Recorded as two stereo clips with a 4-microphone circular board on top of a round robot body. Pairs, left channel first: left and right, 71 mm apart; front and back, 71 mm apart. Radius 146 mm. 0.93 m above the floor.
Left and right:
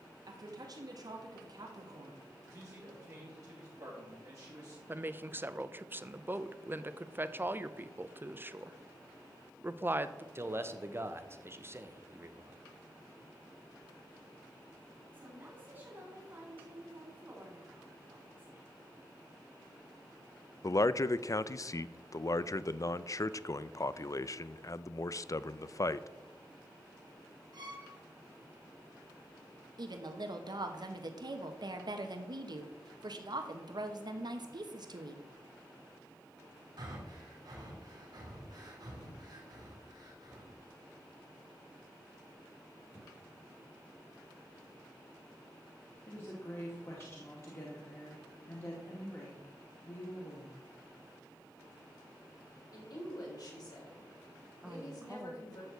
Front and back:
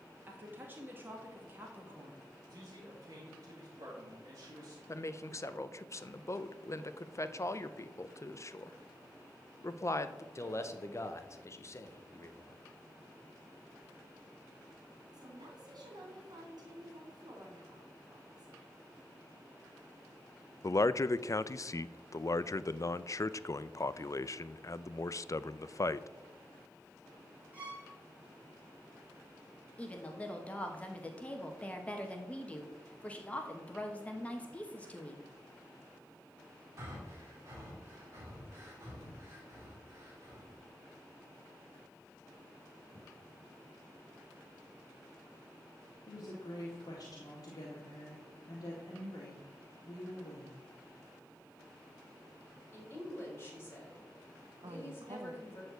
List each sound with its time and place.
0.3 s a woman speaking: 120° right, 2.5 m
2.5 s a man speaking: 130° right, 3 m
4.9 s a woman speaking: 30° right, 0.8 m
10.3 s a man speaking: 40° right, 1.1 m
15.1 s a woman speaking: 150° right, 3 m
20.6 s a man speaking: 45° left, 0.5 m
27.5 s a violin: 110° right, 4.5 m
29.8 s a woman speaking: 70° right, 1.3 m
36.8 s breathing: 125° right, 2.5 m
42.9 s an explosion: 45° left, 4.5 m
46.1 s a woman speaking: 35° left, 2 m
52.7 s a woman speaking: 60° left, 4.5 m
54.6 s a woman speaking: 165° right, 0.7 m